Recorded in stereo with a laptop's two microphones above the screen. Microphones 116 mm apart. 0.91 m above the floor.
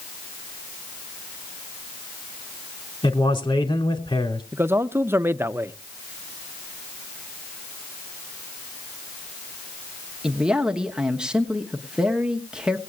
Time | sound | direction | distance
3.0 | a man speaking | 45° left (ahead or behind) | 3 m
4.5 | a man speaking | 20° right (ahead or behind) | 0.6 m
10.2 | a man speaking | 5° right (ahead or behind) | 1.2 m